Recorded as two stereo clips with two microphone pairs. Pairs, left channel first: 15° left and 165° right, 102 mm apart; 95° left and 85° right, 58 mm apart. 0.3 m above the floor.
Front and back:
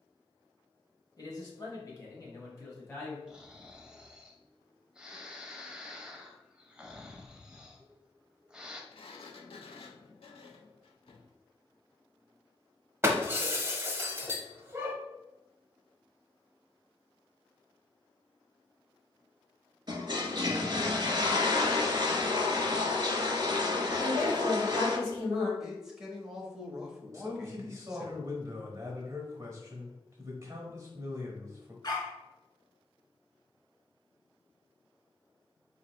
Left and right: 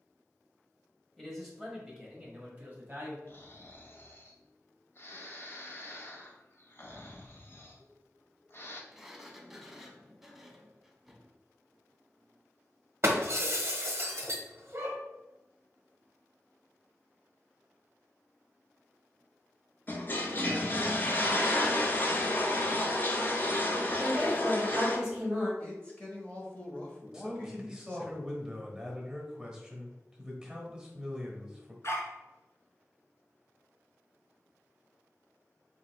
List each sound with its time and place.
1.2 s a man speaking: 15° left, 1.4 m; by 3.2 s 45° right, 1.7 m
3.3 s snoring: 115° left, 0.6 m
8.9 s a sliding door: 5° right, 0.5 m
13.0 s breaking glass: 105° right, 0.7 m
19.9 s a toilet flushing: 150° left, 0.7 m
24.0 s a woman speaking: 20° right, 1.8 m
25.6 s a man speaking: 115° left, 0.9 m
27.1 s a man speaking: 150° right, 1.1 m
31.8 s a dog barking: 60° left, 0.9 m